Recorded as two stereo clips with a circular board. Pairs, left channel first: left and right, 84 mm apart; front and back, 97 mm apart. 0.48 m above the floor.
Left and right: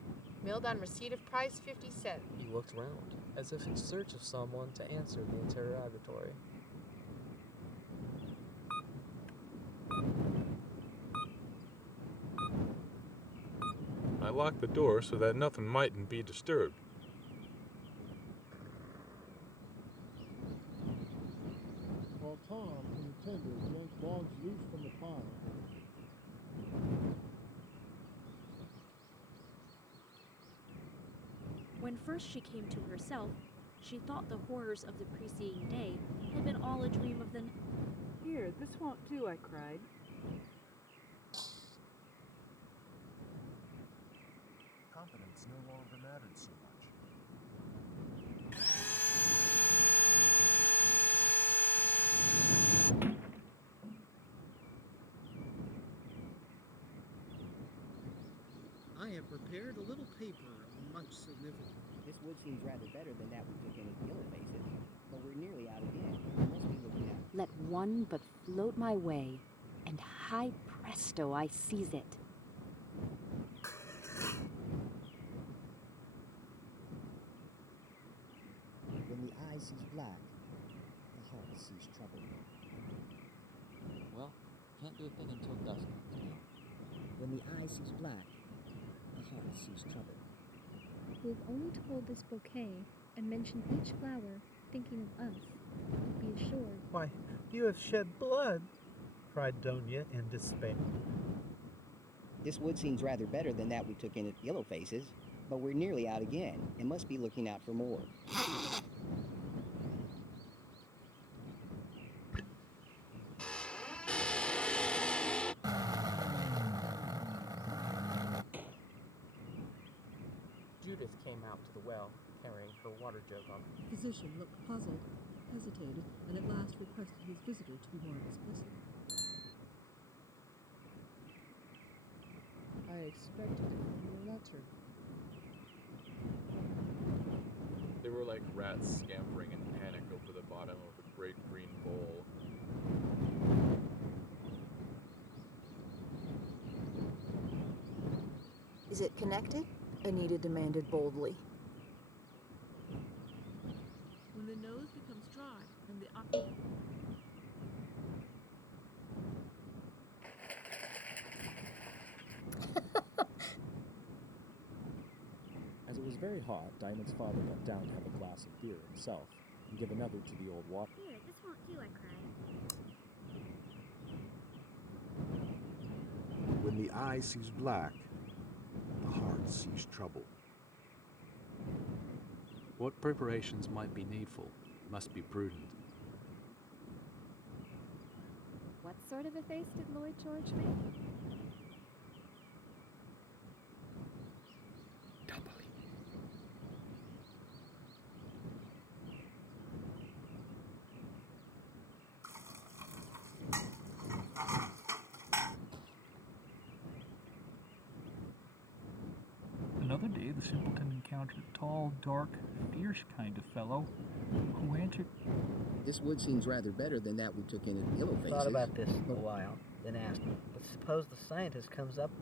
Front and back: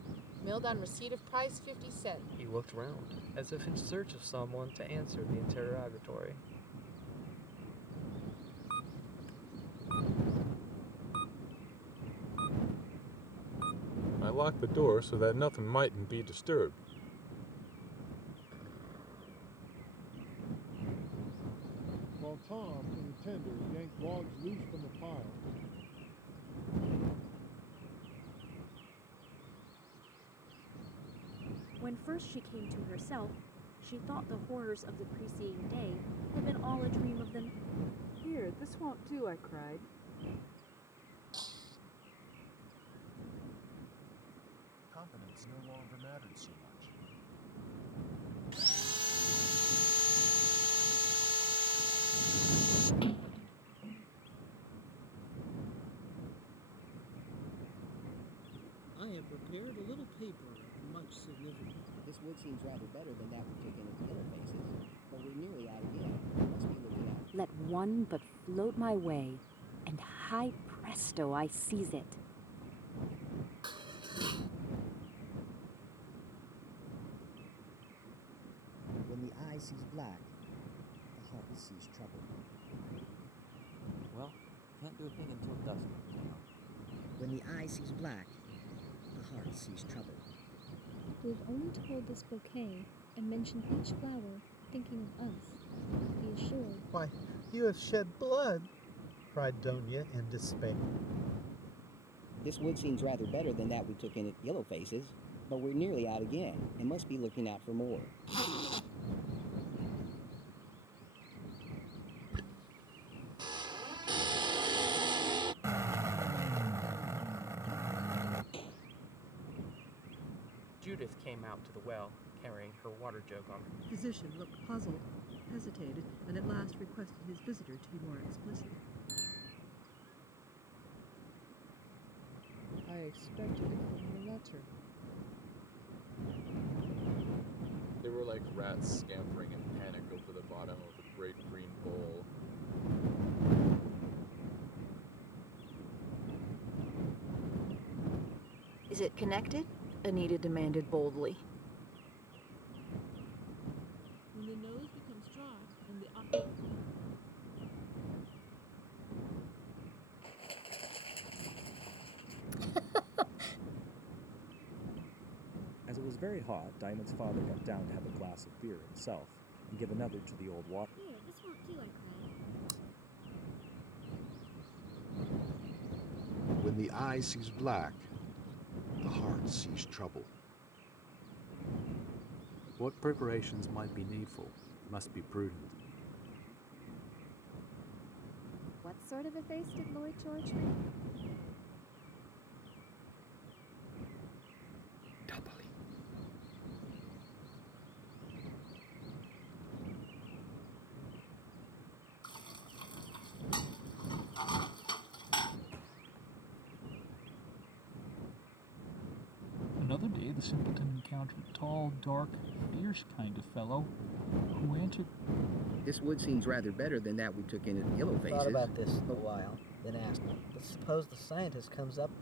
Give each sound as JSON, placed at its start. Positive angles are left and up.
{"t": 0.4, "sound": "a woman speaking", "azimuth_deg": 170}
{"t": 2.4, "sound": "a man speaking", "azimuth_deg": -105}
{"t": 8.7, "sound": "a camera shutter", "azimuth_deg": 15}
{"t": 14.2, "sound": "a man speaking", "azimuth_deg": 5}
{"t": 18.5, "sound": "an explosion", "azimuth_deg": -140}
{"t": 22.2, "sound": "a man speaking", "azimuth_deg": -100}
{"t": 31.8, "sound": "a woman speaking", "azimuth_deg": 180}
{"t": 38.2, "sound": "a woman speaking", "azimuth_deg": 30}
{"t": 41.3, "sound": "breaking glass", "azimuth_deg": -135}
{"t": 44.9, "sound": "a man speaking", "azimuth_deg": 140}
{"t": 48.5, "sound": "sawing", "azimuth_deg": 155}
{"t": 53.0, "sound": "a sliding door", "azimuth_deg": -25}
{"t": 59.0, "sound": "a man speaking", "azimuth_deg": 0}
{"t": 62.0, "sound": "a man speaking", "azimuth_deg": -160}
{"t": 67.3, "sound": "a woman speaking", "azimuth_deg": -145}
{"t": 73.6, "sound": "dishes clattering", "azimuth_deg": 150}
{"t": 79.1, "sound": "a man speaking", "azimuth_deg": -125}
{"t": 84.1, "sound": "a man speaking", "azimuth_deg": -120}
{"t": 87.2, "sound": "a man speaking", "azimuth_deg": 85}
{"t": 91.2, "sound": "a woman speaking", "azimuth_deg": 15}
{"t": 96.9, "sound": "a man speaking", "azimuth_deg": 35}
{"t": 102.4, "sound": "a man speaking", "azimuth_deg": -10}
{"t": 108.3, "sound": "a zipper", "azimuth_deg": 0}
{"t": 112.3, "sound": "a squeak", "azimuth_deg": 165}
{"t": 115.6, "sound": "a drill", "azimuth_deg": -125}
{"t": 118.5, "sound": "a gunshot", "azimuth_deg": -20}
{"t": 120.8, "sound": "a woman speaking", "azimuth_deg": 95}
{"t": 123.8, "sound": "a woman speaking", "azimuth_deg": -100}
{"t": 129.1, "sound": "a bicycle bell", "azimuth_deg": -65}
{"t": 132.9, "sound": "a woman speaking", "azimuth_deg": -130}
{"t": 138.0, "sound": "a man speaking", "azimuth_deg": -150}
{"t": 148.9, "sound": "a woman speaking", "azimuth_deg": -105}
{"t": 154.3, "sound": "a woman speaking", "azimuth_deg": 175}
{"t": 156.3, "sound": "a cowbell", "azimuth_deg": 105}
{"t": 160.2, "sound": "crushing", "azimuth_deg": 15}
{"t": 162.5, "sound": "a giggle", "azimuth_deg": 135}
{"t": 165.9, "sound": "a man speaking", "azimuth_deg": -120}
{"t": 171.0, "sound": "a woman speaking", "azimuth_deg": -160}
{"t": 172.7, "sound": "chewing", "azimuth_deg": 135}
{"t": 176.6, "sound": "a man speaking", "azimuth_deg": -105}
{"t": 182.8, "sound": "a man speaking", "azimuth_deg": 20}
{"t": 188.8, "sound": "a woman speaking", "azimuth_deg": -35}
{"t": 195.3, "sound": "whispering", "azimuth_deg": -50}
{"t": 202.2, "sound": "dishes clattering", "azimuth_deg": -35}
{"t": 205.7, "sound": "a thud", "azimuth_deg": -110}
{"t": 209.8, "sound": "a man speaking", "azimuth_deg": -25}
{"t": 215.8, "sound": "a man speaking", "azimuth_deg": 105}
{"t": 218.2, "sound": "a man speaking", "azimuth_deg": 20}